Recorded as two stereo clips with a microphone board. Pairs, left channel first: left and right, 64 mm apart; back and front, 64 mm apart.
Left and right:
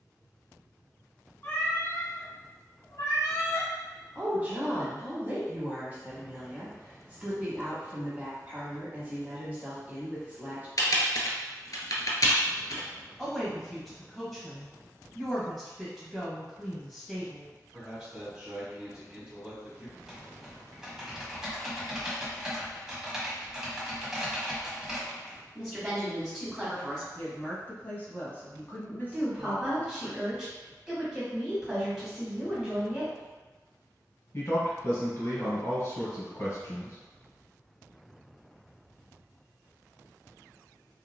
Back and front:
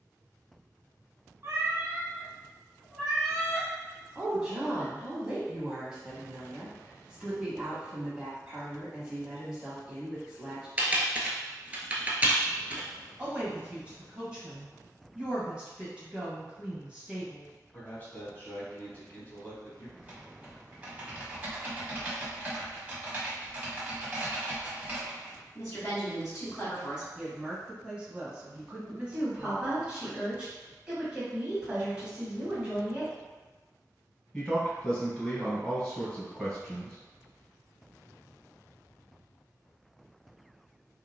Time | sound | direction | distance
1.4 | a cat meowing | 35° left | 0.7 m
4.2 | a woman speaking | 60° right | 1.2 m
10.8 | typing on a keyboard | 65° left | 0.7 m
13.2 | a woman speaking | 10° left | 1.0 m
17.7 | a man speaking | 155° right | 1.5 m
20.0 | typing on a keyboard | 15° right | 1.1 m
25.6 | a woman speaking | 165° right | 1.2 m
27.1 | a woman speaking | 60° left | 1.1 m
29.1 | a woman speaking | 30° right | 1.6 m
34.3 | a man speaking | 100° left | 1.8 m